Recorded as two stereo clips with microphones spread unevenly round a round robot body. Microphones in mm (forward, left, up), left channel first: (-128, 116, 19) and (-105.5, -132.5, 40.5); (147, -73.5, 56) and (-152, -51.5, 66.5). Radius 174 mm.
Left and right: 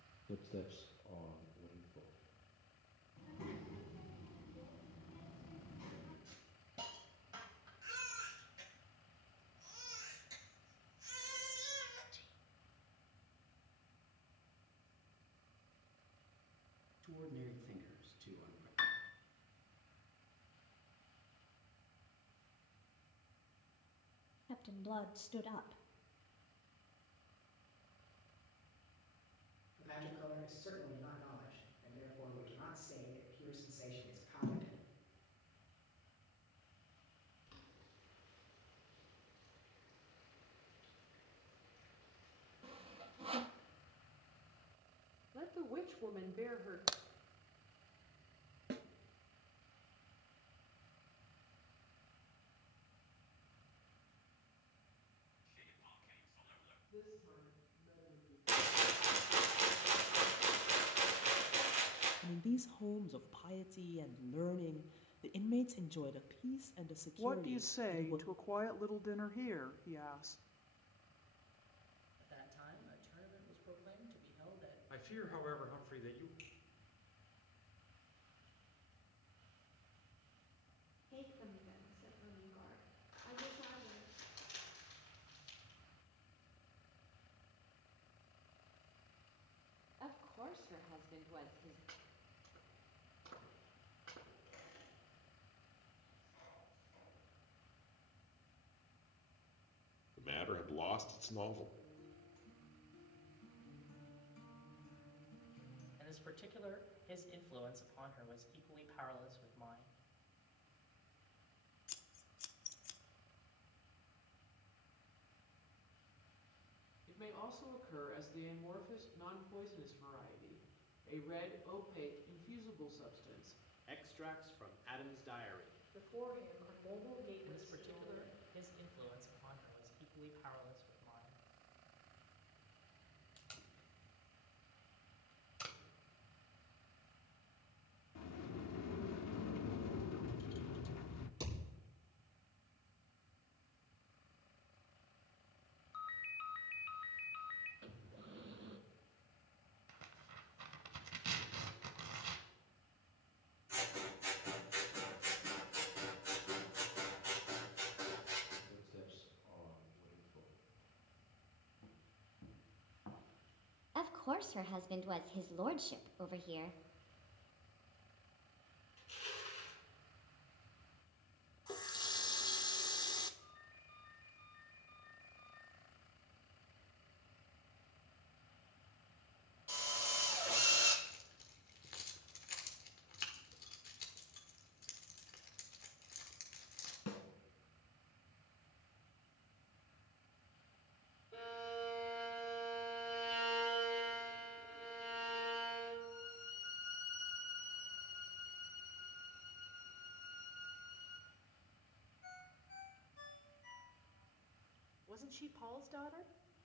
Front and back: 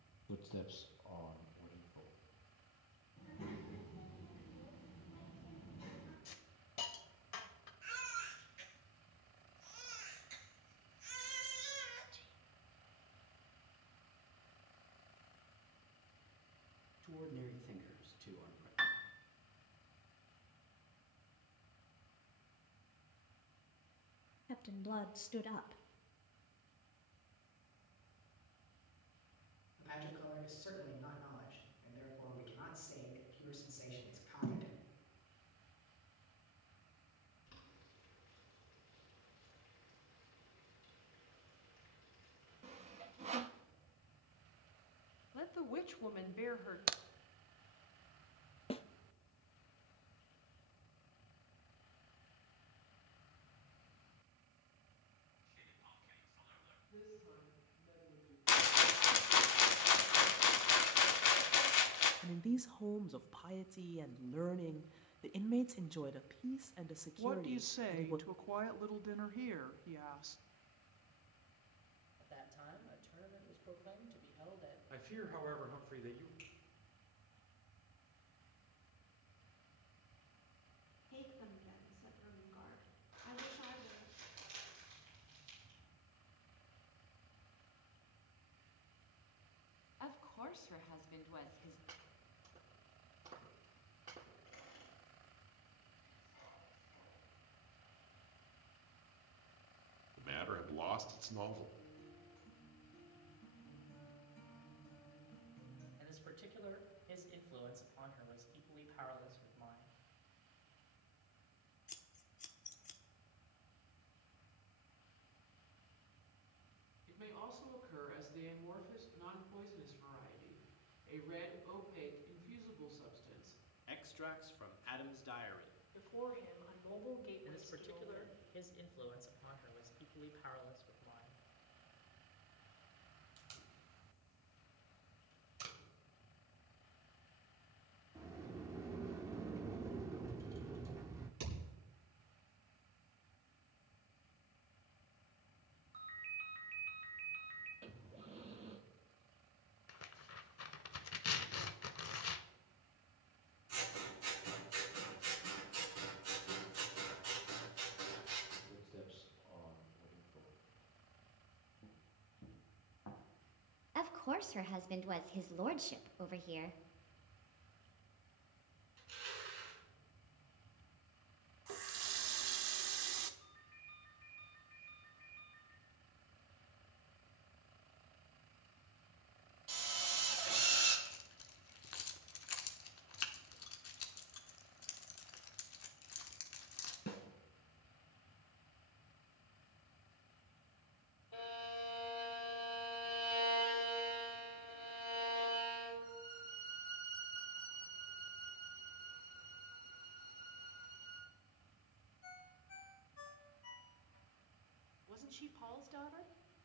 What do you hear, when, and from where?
0.3 s footsteps: 30° left, 0.9 m; by 2.1 s 20° left, 3 m
3.2 s a child speaking: 70° left, 4 m
6.2 s a hiss: 5° right, 1.2 m
7.8 s a baby crying: 160° right, 6.5 m
12.1 s whispering: 105° left, 0.9 m
17.0 s a man speaking: 125° right, 5 m
18.8 s a piano: 90° left, 1.5 m
24.5 s a woman speaking: 40° left, 0.7 m
29.8 s a man speaking: 35° left, 8 m
34.4 s a thud: 50° left, 5.5 m
37.5 s boiling: 50° left, 8.5 m
42.6 s sawing: 135° right, 0.9 m
45.3 s a woman speaking: 5° right, 1.2 m
46.9 s a crack: 155° right, 0.6 m
48.7 s a snare drum: 60° right, 0.7 m
55.5 s whispering: 130° left, 1.4 m
56.9 s a woman speaking: 65° left, 5.5 m
58.5 s a rattle: 15° right, 1.3 m
62.2 s a woman speaking: 85° left, 0.7 m
67.2 s a woman speaking: 170° left, 1.0 m
72.2 s a man speaking: 120° right, 4.5 m
74.9 s a man speaking: 115° left, 2.5 m
76.4 s a finger snap: 60° left, 4.5 m
81.1 s a woman speaking: 30° left, 2.5 m
83.1 s crumpling: 115° left, 8 m
90.0 s a woman speaking: 10° right, 1.4 m
91.9 s chopping: 120° right, 8.5 m
94.5 s a squeak: 50° left, 8.5 m
100.2 s a man speaking: 155° left, 1.8 m
101.8 s a guitar: 80° left, 4.5 m
106.0 s a man speaking: straight behind, 4.5 m
111.9 s scissors: 65° left, 0.6 m
117.1 s a woman speaking: 170° left, 6.5 m
123.9 s a man speaking: 10° left, 1.5 m
125.9 s a woman speaking: 5° right, 3 m
127.5 s a man speaking: 50° right, 2 m
133.4 s tape being pulled: straight behind, 3 m
138.2 s a sliding door: 95° left, 0.8 m
141.4 s a thud: 160° right, 9.5 m
145.9 s a ringtone: 105° left, 1.9 m
147.8 s breathing: 120° right, 1.8 m
149.9 s tearing paper: 45° right, 0.9 m
153.7 s scissors: 165° right, 9 m
158.7 s footsteps: 85° left, 6.5 m; by 163.2 s 40° left, 3.5 m
163.9 s a woman speaking: 145° right, 1.1 m
169.0 s crushing: 160° left, 5 m
171.7 s a running tap: 170° left, 1.2 m
173.4 s a ringtone: 30° left, 6.5 m
179.7 s a drill: 165° right, 9 m
181.1 s keys jangling: 35° left, 1.2 m
187.1 s a snare drum: 60° left, 1.9 m
191.3 s a violin: 20° left, 4.5 m
196.0 s a violin: 100° left, 8 m
202.2 s a ringtone: 40° left, 2.5 m
205.1 s a woman speaking: 165° right, 2 m